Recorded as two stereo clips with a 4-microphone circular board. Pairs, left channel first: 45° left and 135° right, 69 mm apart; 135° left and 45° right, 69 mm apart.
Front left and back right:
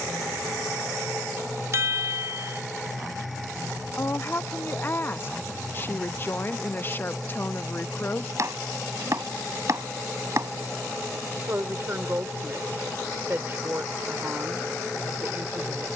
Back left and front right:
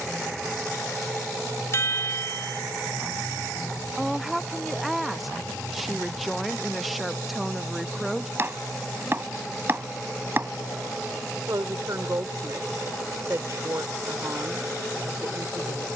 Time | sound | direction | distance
1.7 | a chime | straight behind | ?
4.0 | a woman speaking | 40° left | ?
8.4 | chopping | 100° right | ?
11.4 | a woman speaking | 80° right | ?